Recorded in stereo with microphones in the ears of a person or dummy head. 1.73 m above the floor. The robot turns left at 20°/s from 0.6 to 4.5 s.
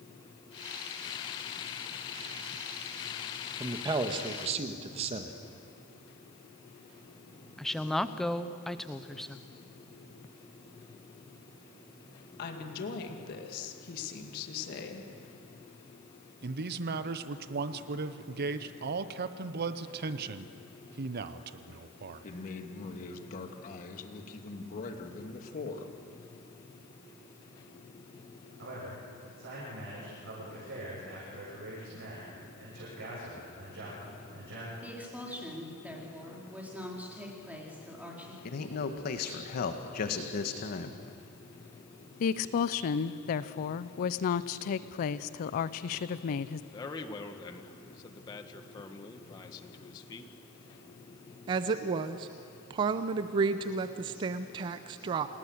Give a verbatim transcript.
From the palace, they proceeded to the Senate. I shall not go, I told her so. I'm enjoying this, he seemed to say. In these matters which once would have engaged all Captain Blood's attention, he now took no part. It made Maria's dark eyes look even brighter than before. However, Simon managed public affairs after a courageous manner and took gossip and a job and a job. The expulsion, therefore, was not to take place till Archie. It ain't no place for help just at this time. The expulsion, therefore, was not to take place till Archie should have made his... Very well, then, said the Badger firmly, rising to his feet. As it was, Parliament agreed to let the stamp tax drop.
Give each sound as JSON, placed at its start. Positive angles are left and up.
{"t": 3.6, "sound": "a man speaking", "side_deg": -20, "distance_m": 1.6}
{"t": 7.6, "sound": "a woman speaking", "side_deg": 5, "distance_m": 0.8}
{"t": 12.4, "sound": "a woman speaking", "side_deg": 55, "distance_m": 2.0}
{"t": 16.4, "sound": "a man speaking", "side_deg": -60, "distance_m": 1.0}
{"t": 22.2, "sound": "a man speaking", "side_deg": 45, "distance_m": 2.5}
{"t": 28.6, "sound": "a man speaking", "side_deg": -60, "distance_m": 7.5}
{"t": 34.8, "sound": "a woman speaking", "side_deg": -10, "distance_m": 4.5}
{"t": 38.5, "sound": "a man speaking", "side_deg": 55, "distance_m": 1.7}
{"t": 42.2, "sound": "a woman speaking", "side_deg": 45, "distance_m": 0.6}
{"t": 46.7, "sound": "a man speaking", "side_deg": 20, "distance_m": 1.7}
{"t": 51.5, "sound": "a woman speaking", "side_deg": -25, "distance_m": 0.6}